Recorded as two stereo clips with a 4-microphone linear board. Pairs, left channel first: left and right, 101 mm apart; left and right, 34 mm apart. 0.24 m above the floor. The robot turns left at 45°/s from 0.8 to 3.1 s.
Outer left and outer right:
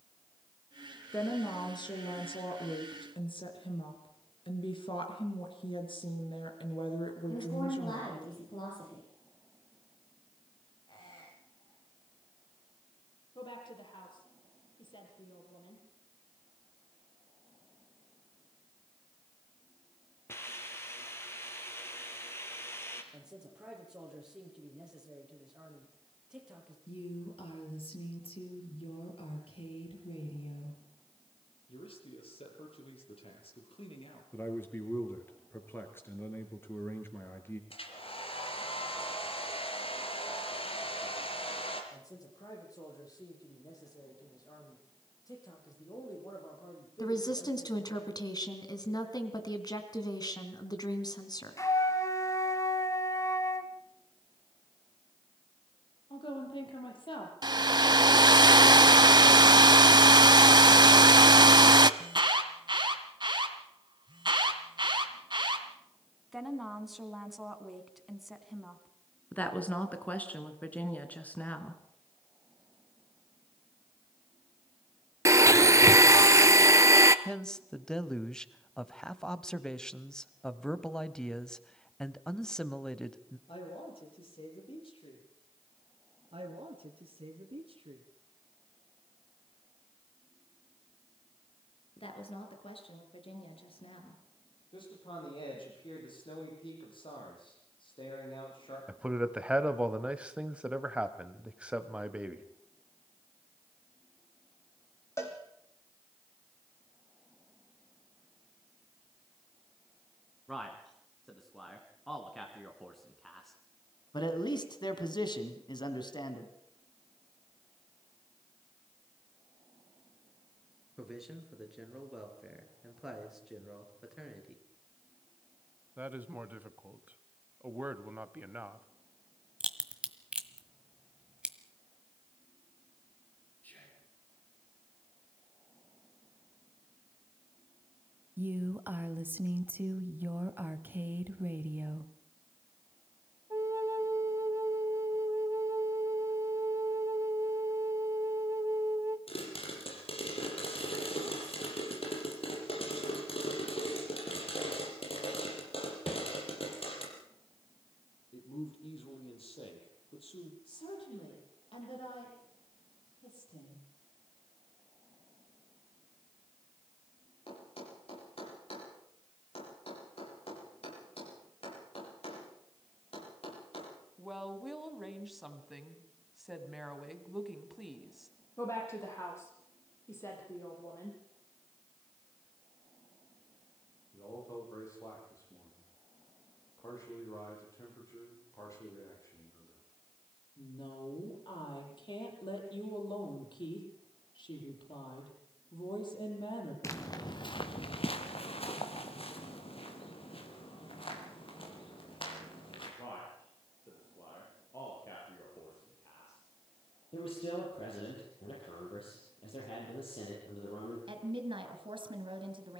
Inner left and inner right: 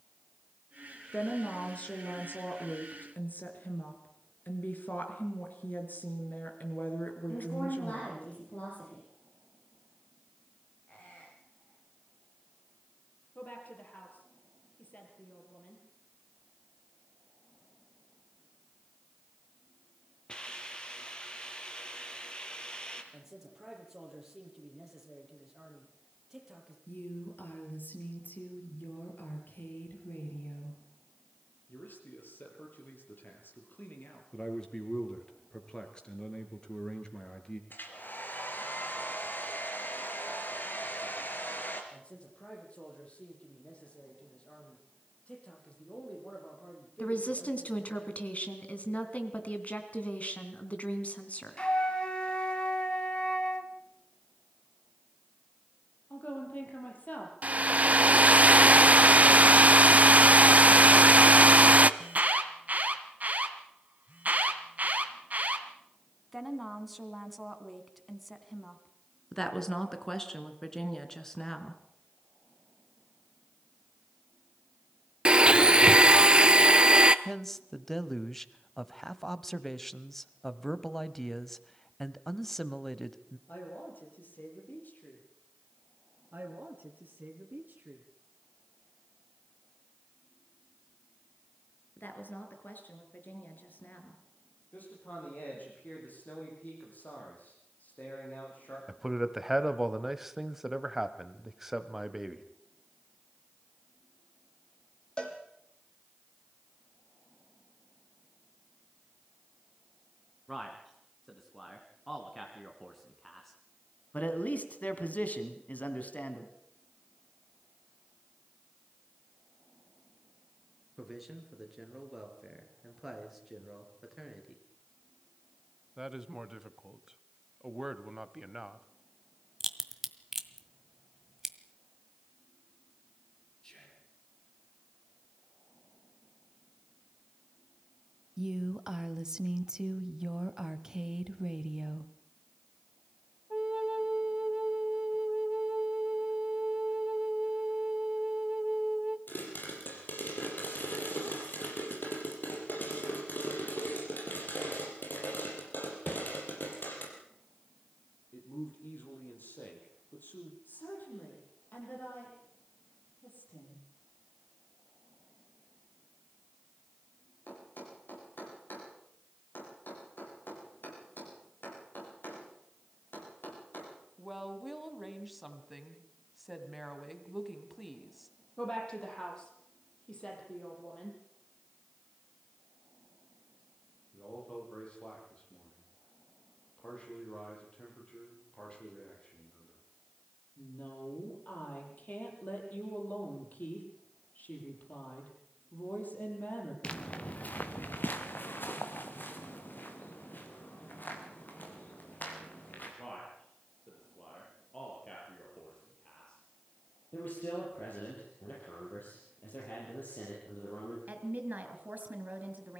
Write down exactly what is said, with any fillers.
Then anon Sir Launcelot waked, and set him up, and bethought him what he had seen there, and whether it were dreams or not. Latin is philosophy. Go back to the house, he said to the old woman. And since a private soldier seems to be necessary to this army, TikTok is... You are listening to Your Arcade Radio. Eurystheus set Hercules the task of cleaning out. But I was bewildered, perplexed, and unable to arrange my idea. And since a private soldier seems to be necessary to this army, TikTok is the only one of our party... The resistance to interpretation is nothing but the objectivation of the dream sensor. I'll go and thank her myself. Then anon Sir Launcelot waked, and set him up. That was not the question with Virginia just now. Hence the deluge of half-observations, of verbal ideas, and unassimilated... I wanted to save a beech tree. I wanted to save a beech tree. That was not the question with Virginia just now. Just upon the edge appeared the snowy peak of Sars, staring out sharp... I put it at the head of all the nice things that ever happened, except my baby. Right, said the squire. I'll look after your horse and cask. But at least their position is understandable. Provision for the general welfare implies general fraternity. That is more difficult. A word will not be enough. You are listening to Your Arcade Radio. Certainly, and that I listening. Well, we'll arrange something, said Merriwig, looking pleased. Go back to the house, he said to the old woman. It all felt very slack this morning. Partially rise of temperature, partially reaction. No, I can't let you alone, Keith, she replied, voice and manner. Right, said the squire. I'll look after your horse and cask. There was still a president and a congress, as there had been a senate under the Roman. At midnight, a horseman rode into the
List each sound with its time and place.
1.1 s a woman speaking: 155° left, 4 m; by 8.2 s 70° left, 4 m
7.3 s a woman speaking: 50° left (ahead or behind), 9.5 m
10.9 s a squeak: 50° left (ahead or behind), 9 m
13.3 s a woman speaking: 55° left (ahead or behind), 7 m
20.3 s a hiss: 25° left (ahead or behind), 2.5 m
23.1 s a man speaking: 5° right (ahead or behind), 6.5 m
26.9 s a woman speaking: 70° left (ahead or behind), 6 m
31.7 s a man speaking: 75° left (ahead or behind), 5.5 m
34.3 s a man speaking: 25° left (ahead or behind), 4 m
37.7 s a hair dryer: 75° left (ahead or behind), 3 m
41.9 s a man speaking: 40° left (ahead or behind), 7.5 m
47.0 s a woman speaking: 45° left (ahead or behind), 3 m
51.6 s a flute: 35° left (ahead or behind), 1.8 m
56.1 s a woman speaking: 55° left (ahead or behind), 5.5 m
57.4 s a hair dryer: 45° right (ahead or behind), 0.7 m
62.0 s an alarm: 50° right (ahead or behind), 2 m
66.3 s a woman speaking: centre (ahead or behind), 2.5 m
69.3 s a woman speaking: 15° left (ahead or behind), 2.5 m
75.2 s a blender: 30° right (ahead or behind), 0.7 m
77.2 s a man speaking: 5° left (ahead or behind), 0.9 m
83.5 s a man speaking: 70° left (ahead or behind), 7 m
86.3 s a man speaking: 65° right (ahead or behind), 2.5 m
92.0 s a woman speaking: 70° left (ahead or behind), 4 m
94.7 s a man speaking: 60° left (ahead or behind), 9.5 m
98.9 s a man speaking: 10° right (ahead or behind), 1.1 m
105.2 s a cowbell: 30° left (ahead or behind), 4 m
110.5 s a man speaking: centre (ahead or behind), 2.0 m
114.1 s a man speaking: 50° left (ahead or behind), 2.5 m
121.0 s a man speaking: 5° right (ahead or behind), 3.5 m
126.0 s a woman speaking: 15° right (ahead or behind), 1.0 m
129.6 s a crack: 10° right (ahead or behind), 1.5 m
133.6 s whispering: 15° left (ahead or behind), 5 m
138.4 s a woman speaking: 20° right (ahead or behind), 1.1 m
143.5 s a flute: 30° right (ahead or behind), 0.8 m
149.3 s a pop: 75° left (ahead or behind), 5.5 m
156.1 s a whoosh: 10° left (ahead or behind), 5 m
158.3 s a man speaking: 80° left, 6 m
160.7 s a woman speaking: 80° left, 9.5 m
167.5 s a thud: 80° left, 9 m
174.2 s a woman speaking: centre (ahead or behind), 2 m
178.6 s a woman speaking: 30° left (ahead or behind), 7.5 m
184.1 s a man speaking: 35° left (ahead or behind), 9 m
190.6 s a woman speaking: 55° left (ahead or behind), 7.5 m
196.8 s footsteps: 30° left (ahead or behind), 1.8 m; by 202.9 s 65° left (ahead or behind), 7.5 m
203.0 s a man speaking: 30° left (ahead or behind), 6 m
207.1 s a man speaking: 70° left (ahead or behind), 6 m
211.1 s a woman speaking: 60° right (ahead or behind), 4 m